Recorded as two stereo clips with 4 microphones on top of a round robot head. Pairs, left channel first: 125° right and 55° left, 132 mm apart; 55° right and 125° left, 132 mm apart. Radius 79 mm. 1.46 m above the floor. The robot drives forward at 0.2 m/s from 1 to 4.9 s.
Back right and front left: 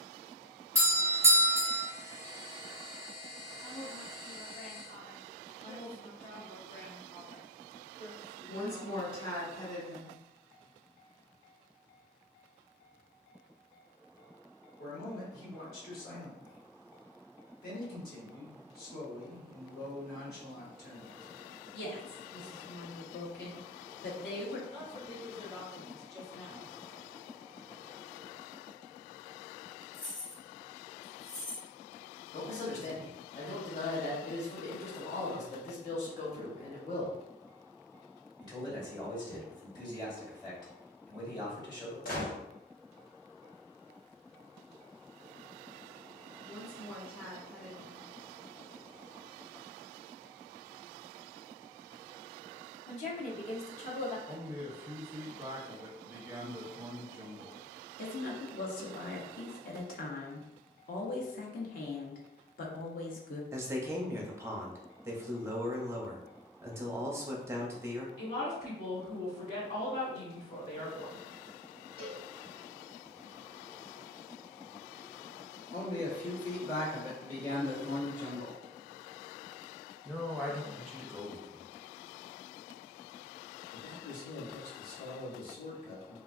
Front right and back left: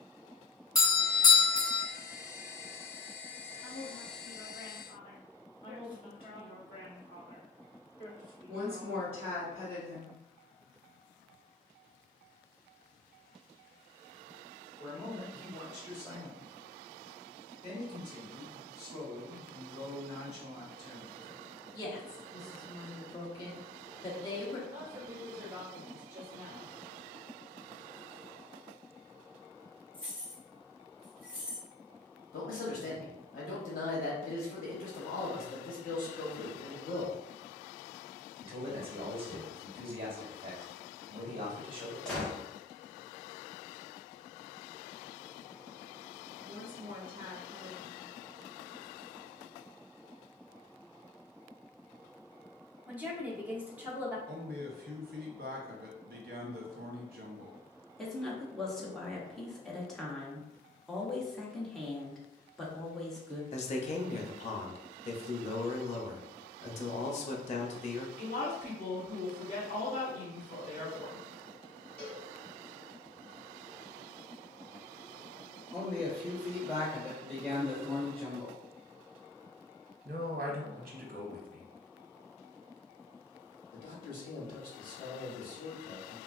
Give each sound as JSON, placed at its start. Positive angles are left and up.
{"t": 0.8, "sound": "a doorbell", "azimuth_deg": -5, "distance_m": 1.1}
{"t": 3.6, "sound": "a woman speaking", "azimuth_deg": -65, "distance_m": 1.1}
{"t": 5.6, "sound": "a woman speaking", "azimuth_deg": -115, "distance_m": 1.2}
{"t": 8.5, "sound": "a woman speaking", "azimuth_deg": -160, "distance_m": 1.1}
{"t": 14.8, "sound": "a man speaking", "azimuth_deg": -110, "distance_m": 1.5}
{"t": 21.7, "sound": "a woman speaking", "azimuth_deg": -120, "distance_m": 0.8}
{"t": 24.7, "sound": "a man speaking", "azimuth_deg": -165, "distance_m": 1.3}
{"t": 29.9, "sound": "keys jangling", "azimuth_deg": -145, "distance_m": 1.9}
{"t": 32.3, "sound": "a man speaking", "azimuth_deg": -80, "distance_m": 0.9}
{"t": 38.4, "sound": "a man speaking", "azimuth_deg": 175, "distance_m": 1.3}
{"t": 42.0, "sound": "a gunshot", "azimuth_deg": -140, "distance_m": 0.9}
{"t": 46.5, "sound": "a woman speaking", "azimuth_deg": 180, "distance_m": 0.7}
{"t": 52.9, "sound": "a woman speaking", "azimuth_deg": -160, "distance_m": 0.9}
{"t": 54.3, "sound": "a man speaking", "azimuth_deg": 130, "distance_m": 0.6}
{"t": 58.0, "sound": "a woman speaking", "azimuth_deg": -145, "distance_m": 0.7}
{"t": 63.5, "sound": "a man speaking", "azimuth_deg": -15, "distance_m": 0.6}
{"t": 68.2, "sound": "a woman speaking", "azimuth_deg": -90, "distance_m": 1.5}
{"t": 72.0, "sound": "a cowbell", "azimuth_deg": -135, "distance_m": 1.3}
{"t": 75.7, "sound": "a man speaking", "azimuth_deg": -140, "distance_m": 1.5}
{"t": 80.0, "sound": "a man speaking", "azimuth_deg": 145, "distance_m": 0.7}
{"t": 83.7, "sound": "a man speaking", "azimuth_deg": -105, "distance_m": 1.7}